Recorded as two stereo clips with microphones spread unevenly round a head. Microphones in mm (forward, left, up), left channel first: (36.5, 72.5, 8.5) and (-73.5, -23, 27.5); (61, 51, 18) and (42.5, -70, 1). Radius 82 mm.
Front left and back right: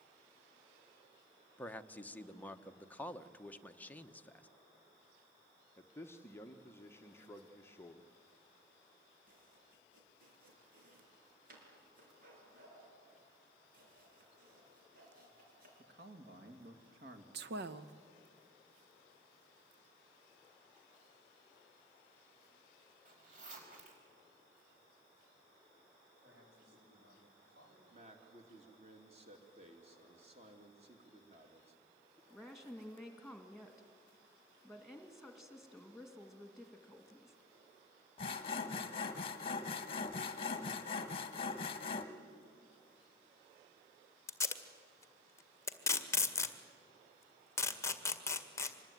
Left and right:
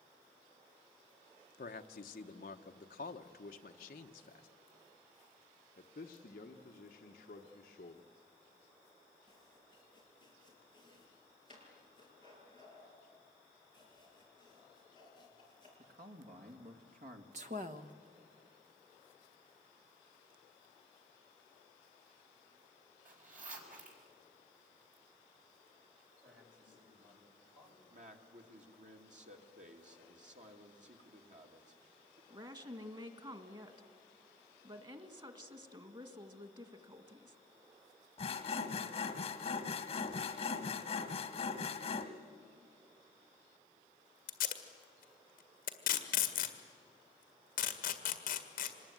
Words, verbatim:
Perhaps you see the mark of the collar to which my chain is fastened. At this, the young physician shrugged his shoulders. The Columbine looked charming. Twelve. Mac, with his grim, set face and silent, secretive habits. Rationing may come yet, but any such system bristles with difficulties.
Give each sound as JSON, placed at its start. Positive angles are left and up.
{"t": 1.6, "sound": "a man speaking", "azimuth_deg": 120, "distance_m": 1.0}
{"t": 5.8, "sound": "a man speaking", "azimuth_deg": 115, "distance_m": 1.1}
{"t": 9.3, "sound": "chopping", "azimuth_deg": -160, "distance_m": 5.5}
{"t": 15.8, "sound": "a man speaking", "azimuth_deg": -105, "distance_m": 2.5}
{"t": 17.3, "sound": "a woman speaking", "azimuth_deg": -150, "distance_m": 1.1}
{"t": 23.1, "sound": "a zipper", "azimuth_deg": -90, "distance_m": 4.5}
{"t": 26.2, "sound": "a man speaking", "azimuth_deg": -105, "distance_m": 8.5}
{"t": 27.9, "sound": "a man speaking", "azimuth_deg": -85, "distance_m": 2.5}
{"t": 32.3, "sound": "a woman speaking", "azimuth_deg": -50, "distance_m": 2.0}
{"t": 38.2, "sound": "sawing", "azimuth_deg": 90, "distance_m": 1.6}
{"t": 44.3, "sound": "tape being pulled", "azimuth_deg": 110, "distance_m": 1.7}